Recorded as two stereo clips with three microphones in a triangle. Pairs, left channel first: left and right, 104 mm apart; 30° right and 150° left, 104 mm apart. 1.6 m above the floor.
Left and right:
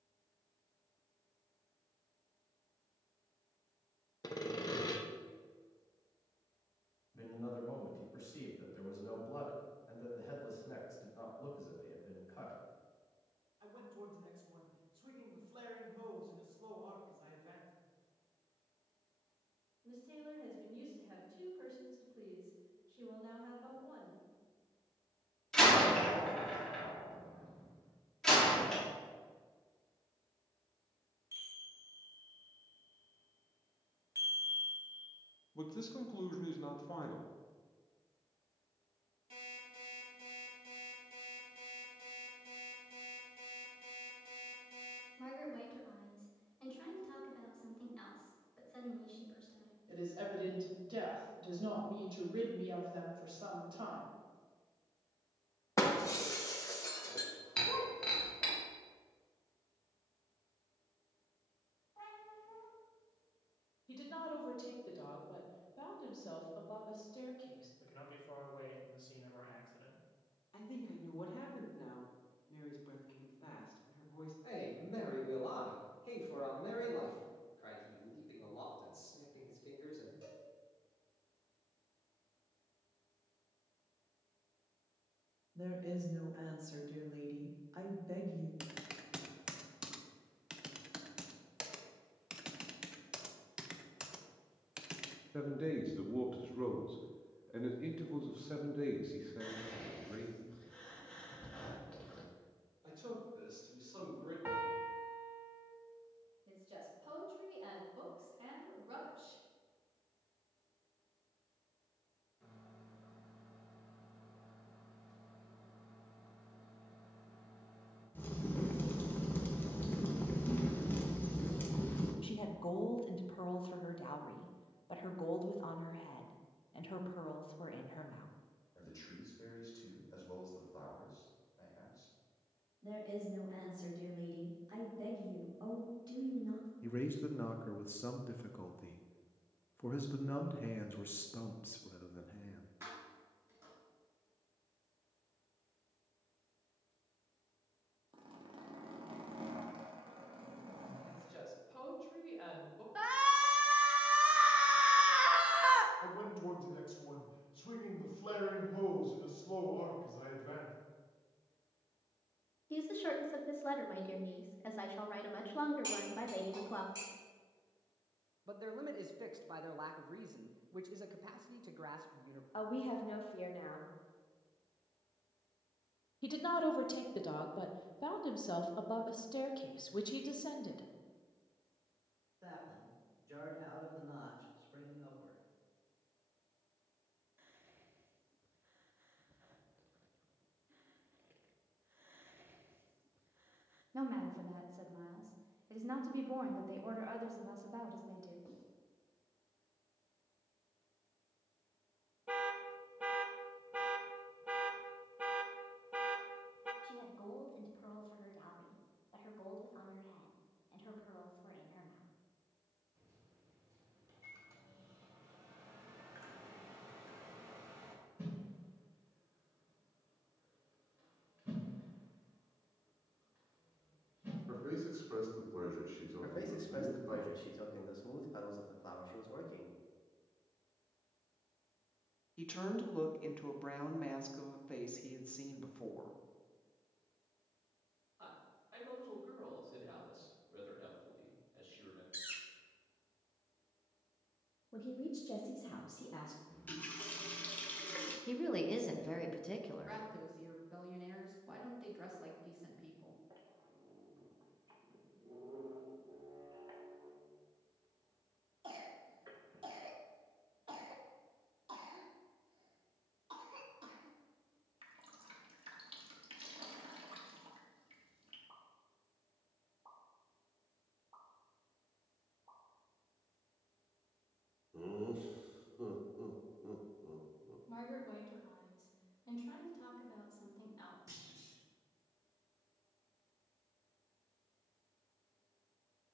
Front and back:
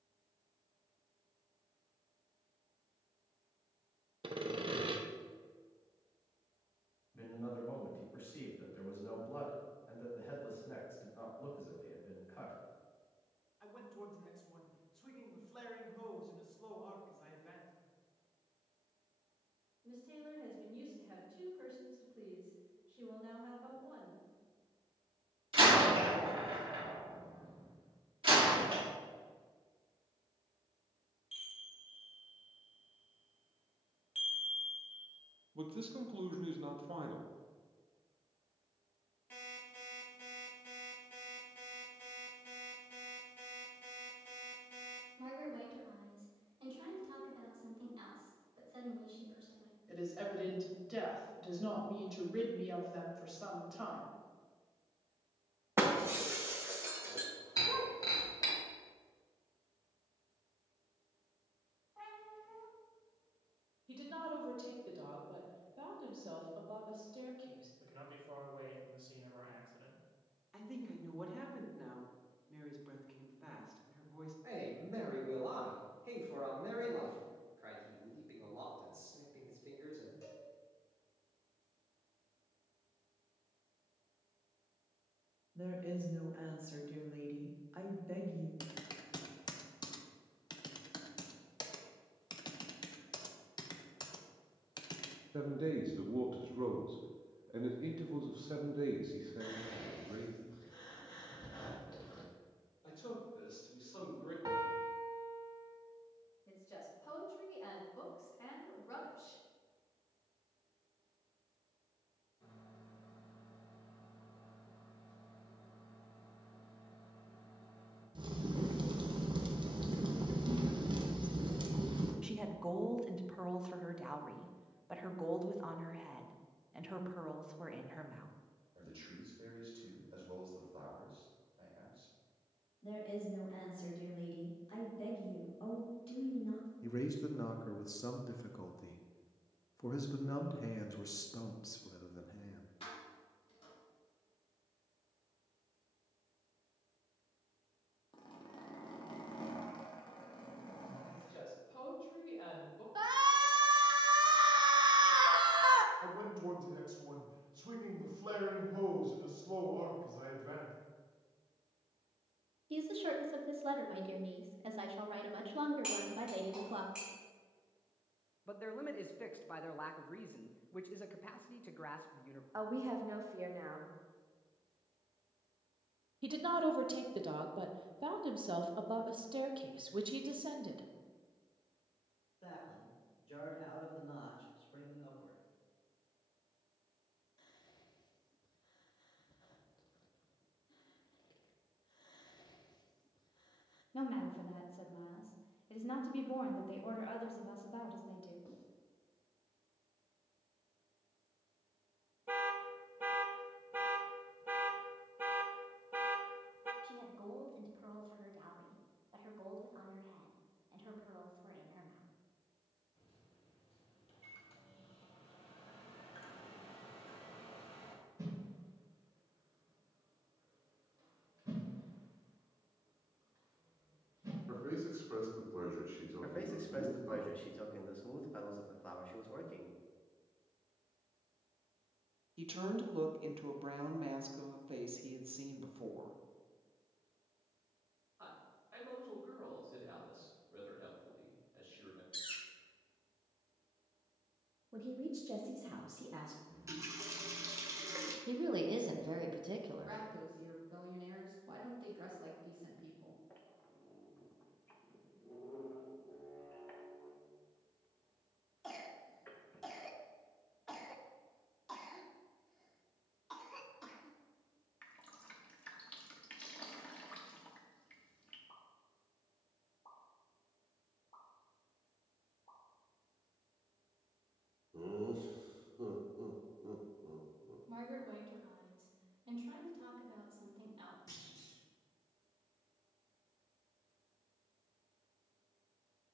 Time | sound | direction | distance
4.2 | sawing | 135° left | 0.6 m
7.1 | a man speaking | 35° left | 2.5 m
13.6 | a man speaking | 115° right | 2 m
19.8 | a woman speaking | 135° right | 3 m
25.5 | a door slam | 175° left | 2.5 m
31.3 | a chime | 35° right | 1.1 m
35.5 | a man speaking | 135° left | 0.8 m
39.3 | an alarm clock | 100° right | 2.5 m
45.2 | a woman speaking | 170° left | 2.5 m
49.9 | a woman speaking | 120° right | 3 m
55.8 | breaking glass | 110° left | 0.9 m
57.6 | breaking glass | 10° left | 1.7 m
62.0 | a cat meowing | 70° left | 1.9 m
63.9 | a woman speaking | 130° left | 2.5 m
67.8 | a man speaking | 125° left | 1.7 m
70.5 | a woman speaking | 65° left | 1.5 m
74.4 | a man speaking | 95° left | 1.7 m
80.2 | a cowbell | 75° right | 1.9 m
85.5 | a woman speaking | 140° right | 1.4 m
88.6 | typing on a keyboard | 10° right | 0.5 m
95.3 | a man speaking | 165° right | 0.7 m
99.4 | whispering | 10° left | 1.6 m
102.8 | a man speaking | 55° right | 2.5 m
104.5 | a piano | 160° right | 0.9 m
106.5 | a woman speaking | 85° right | 1.8 m
112.4 | a microwave | 5° left | 2 m
118.2 | a crack | 155° left | 0.7 m
122.2 | a woman speaking | 70° left | 0.7 m
128.8 | a man speaking | 140° left | 3 m
132.8 | a woman speaking | 50° right | 3 m
136.8 | a man speaking | 20° left | 0.5 m
142.8 | keys jangling | 30° right | 2.5 m
148.1 | a zipper | 65° right | 0.9 m
151.1 | a woman speaking | straight ahead | 2.0 m
152.9 | a shout | 165° right | 0.5 m
156.0 | a man speaking | 115° left | 1.8 m
162.7 | a woman speaking | 155° left | 1.0 m
165.8 | cutlery clinking | 130° right | 2.5 m
168.5 | a man speaking | 95° right | 0.6 m
172.5 | a woman speaking | 95° left | 0.8 m
176.2 | a woman speaking | 125° left | 0.6 m
182.4 | a man speaking | 35° right | 2.5 m
187.4 | whispering | 30° right | 0.5 m
193.9 | a woman speaking | 35° right | 1.1 m
198.4 | writing | 25° left | 2.5 m
202.3 | an alarm | 155° right | 0.6 m
206.8 | a woman speaking | 120° left | 1.2 m
212.9 | a microwave | 35° right | 1.4 m
218.2 | a whoosh | 155° right | 2.5 m
224.5 | a man speaking | 145° right | 1.9 m
226.2 | a man speaking | 45° left | 1.2 m
232.4 | a woman speaking | 165° left | 0.9 m
238.2 | a man speaking | 145° right | 2.5 m
242.1 | a bird | 25° right | 0.8 m
244.7 | a woman speaking | 115° left | 0.7 m
246.5 | a running tap | 145° left | 0.8 m
248.3 | a woman speaking | 170° left | 0.7 m
249.8 | a woman speaking | 175° right | 1.3 m
253.3 | a squeak | 90° right | 0.9 m
258.6 | a cough | 115° right | 1.2 m
264.8 | dripping | 105° right | 0.9 m
268.5 | a pop | 35° right | 1.6 m
274.7 | laughter | 165° right | 1.3 m
277.7 | a woman speaking | 135° left | 2.5 m
281.1 | a clunk | 55° right | 1.6 m